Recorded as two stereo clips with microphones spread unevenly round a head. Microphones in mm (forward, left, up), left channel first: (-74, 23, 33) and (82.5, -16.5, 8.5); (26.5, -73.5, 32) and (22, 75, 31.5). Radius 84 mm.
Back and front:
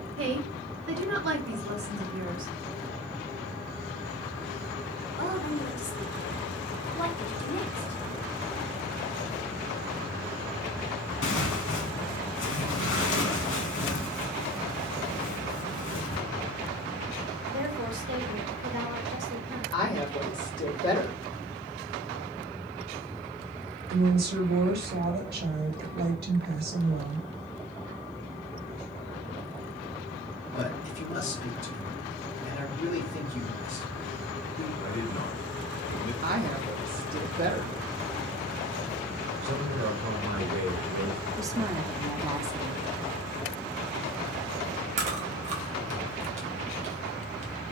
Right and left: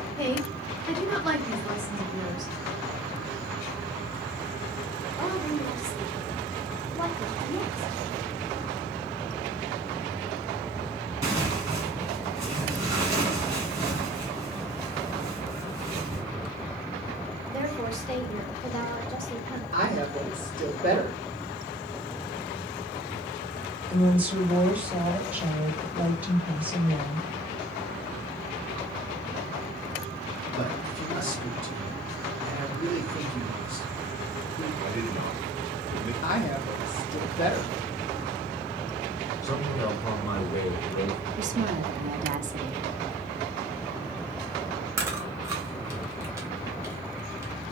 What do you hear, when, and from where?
0.2 s a woman speaking: 20° right, 1.7 m; by 2.5 s 30° left, 1.6 m
5.2 s a woman speaking: 175° right, 1.6 m
11.2 s tearing paper: 165° left, 1.4 m
17.5 s a woman speaking: 10° right, 1.8 m
19.7 s a woman speaking: 130° right, 2 m
23.9 s a woman speaking: 10° left, 1.7 m
30.6 s a man speaking: 145° right, 2 m
34.8 s a man speaking: 140° right, 2.5 m
36.2 s a woman speaking: 55° right, 0.9 m
39.4 s a man speaking: 20° right, 1.6 m
41.4 s a woman speaking: 60° left, 0.7 m
45.0 s chewing: 30° left, 1.1 m